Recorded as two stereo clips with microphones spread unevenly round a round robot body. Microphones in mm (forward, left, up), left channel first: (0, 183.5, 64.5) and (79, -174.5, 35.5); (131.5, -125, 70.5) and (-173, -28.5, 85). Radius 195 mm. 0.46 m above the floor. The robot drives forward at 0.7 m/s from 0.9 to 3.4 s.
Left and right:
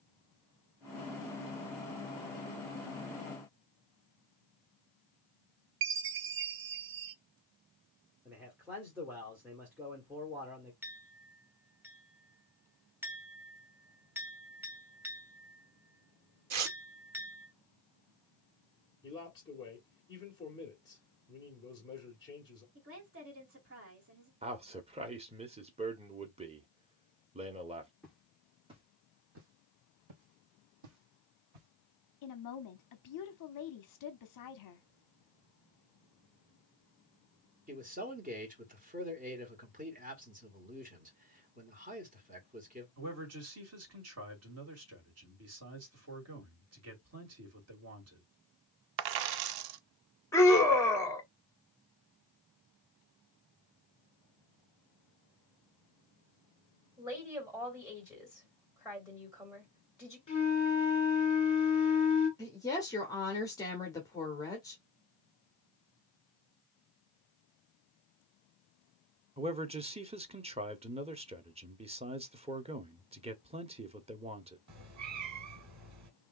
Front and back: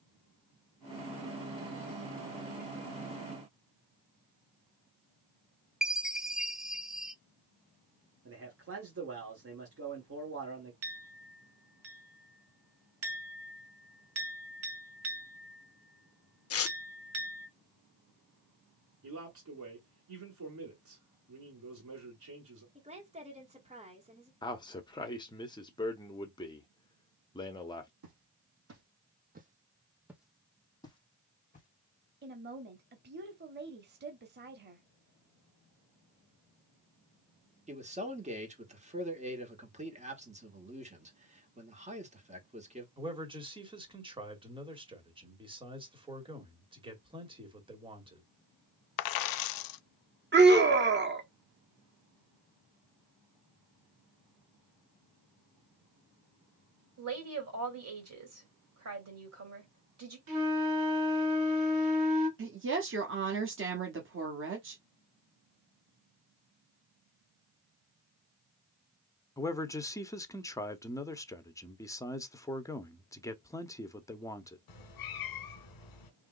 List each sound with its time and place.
5.8 s a chime: 110° right, 0.5 m
8.2 s a man speaking: 160° right, 1.6 m
10.8 s a clink: 160° right, 1.1 m
16.5 s tearing paper: 50° right, 0.8 m
19.0 s a man speaking: 175° right, 2.5 m
22.8 s a woman speaking: 125° right, 2 m
24.4 s a man speaking: 60° right, 0.8 m
28.0 s footsteps: 170° right, 1.4 m; by 31.7 s 85° right, 1.7 m
32.2 s a woman speaking: 115° left, 0.9 m
37.7 s a man speaking: 135° right, 1.9 m
43.0 s a man speaking: 125° right, 2 m
49.0 s a dropped coin: 45° right, 0.5 m
50.3 s a scream: 175° right, 1.5 m
57.0 s a woman speaking: 165° right, 2.5 m
60.3 s a flute: straight behind, 2.5 m
62.4 s a woman speaking: 175° right, 1.2 m
69.4 s a man speaking: 70° right, 0.8 m
74.7 s a cat meowing: 30° right, 1.4 m